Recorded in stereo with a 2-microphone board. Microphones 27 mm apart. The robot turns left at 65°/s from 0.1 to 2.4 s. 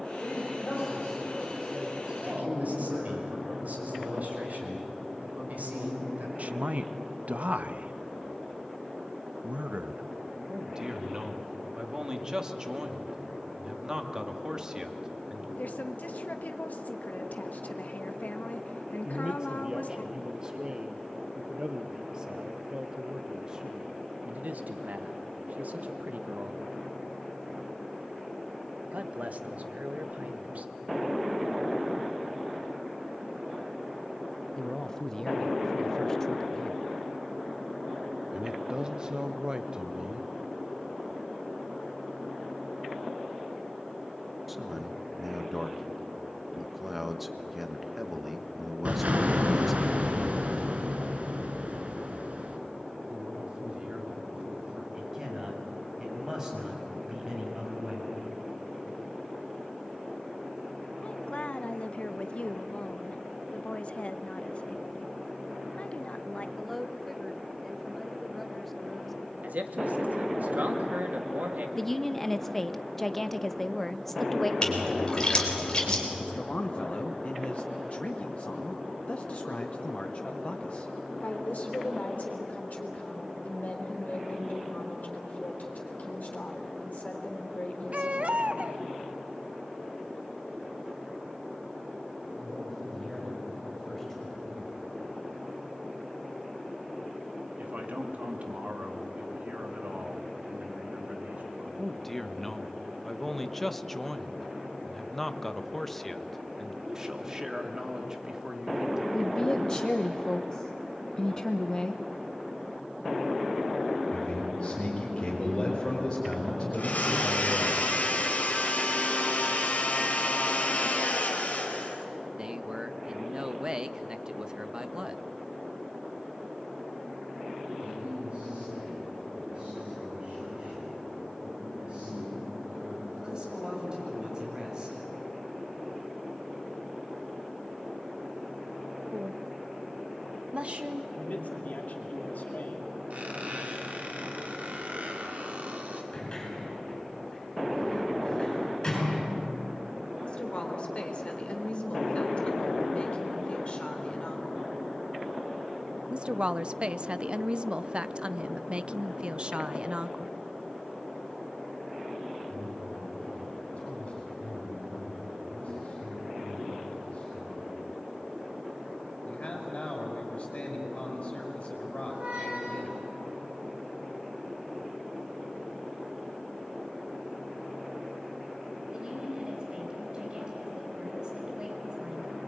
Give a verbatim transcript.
In this assertion for purposes of illustration, let me see that she might die. Murdered. Oh dear no. I've only just joined and have not got a horse yet. And there's some disreputable secret attached to the Hare family, and in Carlisle was... In the midst of the action, he went astray, with another being beside, fell to work in the street. And it is too bad. She was such a pretty girl. God bless those earlier pioneers. They were all through the area before the first troop appeared. And it doesn't sound right to me. Sun, now darkened, and the clouds gathered heavily in the west. They were all through the area. It cannot, it must not be any other way. I'm glad I live here with you alone. The boy's head nodded faintly. I do not like the load quivered, and from under the rudders arose. As if to assist him, a strong current of more air. The Union and its fate, gigantic as they were, slipped away. Mister Longfellow, in his drinking song, thus describes the march of Bacchus. I wish for the knights of the country come, the men who make painted homage and float to the king's daughter, and set them in great music. Oh dear no, I've only just joined and have not got a horse yet, and who shall share our knowledge before you leave the... We be a charity, folks. And he turned away. Heavy, sneaky cable led from this town to the They were in no way connected with her by blood. Let's go off into the woods and rest. Cool. Mushroom. In the midst of the action, he went astray. Mister Waller's face had the unreasonable fat tongue that would make him feel shy and awkward. Mister Waller's face had the unreasonable fact on him, making him feel shy and awkward. In half an hour we were standing upon the surface of a rock waiting dinner. The Union and its fate, gigantic as they were, slipped away from his mind.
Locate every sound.
0.2 s a man speaking: 100° left, 7 m; by 3.2 s 45° right, 7 m
2.2 s a man speaking: 55° right (ahead or behind), 6 m; by 6.3 s 70° right (ahead or behind), 6 m
6.4 s a man speaking: 60° right (ahead or behind), 0.9 m
10.5 s a man speaking: 25° right (ahead or behind), 1.7 m
15.6 s a woman speaking: 70° left (ahead or behind), 1.5 m
19.1 s a man speaking: 30° right (ahead or behind), 0.8 m
24.2 s a man speaking: 70° right (ahead or behind), 1.2 m
28.9 s a man speaking: 60° right (ahead or behind), 1.2 m
34.6 s a man speaking: 15° left (ahead or behind), 0.6 m
38.3 s a man speaking: 30° right (ahead or behind), 0.7 m
44.5 s a man speaking: 5° right (ahead or behind), 1.4 m
48.9 s an explosion: 55° right (ahead or behind), 2.5 m
53.1 s a man speaking: 40° right (ahead or behind), 3.5 m
54.9 s a man speaking: 20° right (ahead or behind), 6 m
61.0 s a woman speaking: 45° left (ahead or behind), 0.8 m
66.6 s a woman speaking: 5° left (ahead or behind), 1.0 m
69.4 s a man speaking: 75° right (ahead or behind), 2 m
71.8 s a woman speaking: 10° left (ahead or behind), 0.8 m
74.6 s a splash: 30° left (ahead or behind), 4 m
76.2 s a man speaking: 45° left (ahead or behind), 0.9 m
81.2 s a woman speaking: 70° left (ahead or behind), 3.5 m
87.9 s a baby crying: 50° right (ahead or behind), 0.8 m
92.4 s a man speaking: 10° left (ahead or behind), 6 m
97.6 s a man speaking: 65° right (ahead or behind), 2.5 m
101.8 s a man speaking: 10° left (ahead or behind), 0.9 m
106.8 s a man speaking: 20° right (ahead or behind), 2.0 m
109.1 s a woman speaking: 25° left (ahead or behind), 1.1 m
114.1 s a man speaking: 30° left (ahead or behind), 5 m
116.7 s a blender: 70° left (ahead or behind), 4 m
122.4 s a man speaking: 30° right (ahead or behind), 0.9 m
127.8 s a man speaking: 40° right (ahead or behind), 9 m
133.2 s a man speaking: 25° right (ahead or behind), 8.5 m
139.1 s a woman speaking: 50° right (ahead or behind), 1.7 m
141.1 s a man speaking: 75° left (ahead or behind), 2.5 m
143.1 s a squeak: 65° right (ahead or behind), 2.5 m
146.1 s a sliding door: 35° left (ahead or behind), 10 m
150.2 s a woman speaking: 45° left (ahead or behind), 3 m
156.1 s a woman speaking: 40° right (ahead or behind), 0.5 m
162.5 s a man speaking: 40° left (ahead or behind), 6 m
169.2 s a man speaking: 45° left (ahead or behind), 6 m
172.0 s a squeak: 45° right (ahead or behind), 5 m
178.9 s a woman speaking: 30° right (ahead or behind), 5 m